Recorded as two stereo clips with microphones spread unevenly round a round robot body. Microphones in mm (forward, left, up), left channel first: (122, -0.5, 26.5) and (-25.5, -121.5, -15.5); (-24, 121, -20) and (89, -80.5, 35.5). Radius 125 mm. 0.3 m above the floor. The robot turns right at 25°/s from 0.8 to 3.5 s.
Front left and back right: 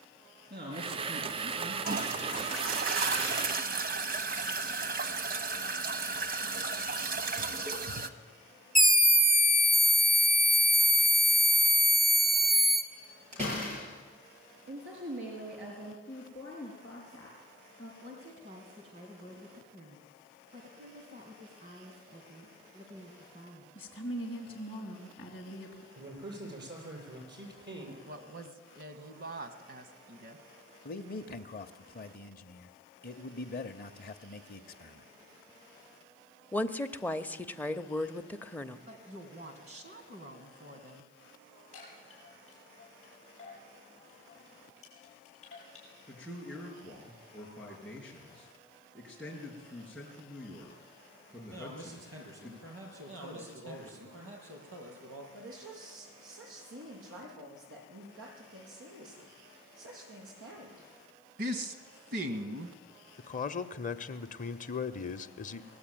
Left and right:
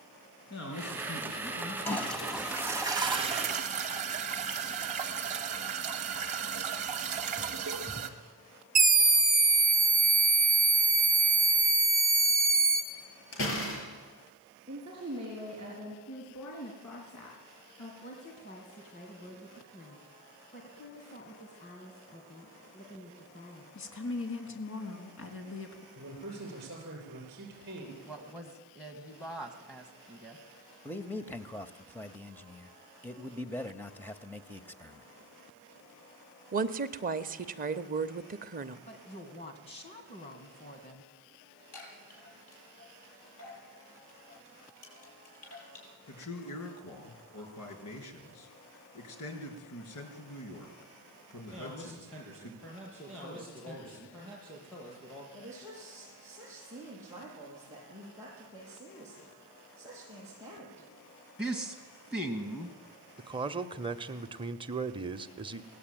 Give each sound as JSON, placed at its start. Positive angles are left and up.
{"t": 0.5, "sound": "a man speaking", "azimuth_deg": 155, "distance_m": 3.5}
{"t": 1.9, "sound": "a toilet flushing", "azimuth_deg": -170, "distance_m": 1.4}
{"t": 8.8, "sound": "a scream", "azimuth_deg": -85, "distance_m": 1.5}
{"t": 13.3, "sound": "a door slam", "azimuth_deg": 155, "distance_m": 5.5}
{"t": 14.7, "sound": "a woman speaking", "azimuth_deg": -130, "distance_m": 5.0}
{"t": 16.1, "sound": "a woman speaking", "azimuth_deg": 120, "distance_m": 4.0}
{"t": 18.0, "sound": "a woman speaking", "azimuth_deg": 170, "distance_m": 2.5}
{"t": 23.8, "sound": "a woman speaking", "azimuth_deg": 115, "distance_m": 3.5}
{"t": 25.9, "sound": "a man speaking", "azimuth_deg": -115, "distance_m": 8.5}
{"t": 28.1, "sound": "a woman speaking", "azimuth_deg": -155, "distance_m": 1.8}
{"t": 30.9, "sound": "a man speaking", "azimuth_deg": 65, "distance_m": 1.0}
{"t": 36.5, "sound": "a woman speaking", "azimuth_deg": -65, "distance_m": 0.9}
{"t": 38.9, "sound": "a woman speaking", "azimuth_deg": 175, "distance_m": 2.5}
{"t": 41.7, "sound": "a chime", "azimuth_deg": 105, "distance_m": 7.0}
{"t": 46.1, "sound": "a man speaking", "azimuth_deg": 130, "distance_m": 4.5}
{"t": 51.5, "sound": "a man speaking", "azimuth_deg": -160, "distance_m": 6.0}
{"t": 53.1, "sound": "a man speaking", "azimuth_deg": -155, "distance_m": 6.5}
{"t": 55.3, "sound": "a woman speaking", "azimuth_deg": -140, "distance_m": 9.5}
{"t": 61.4, "sound": "a man speaking", "azimuth_deg": -155, "distance_m": 2.0}
{"t": 63.2, "sound": "a man speaking", "azimuth_deg": 15, "distance_m": 0.9}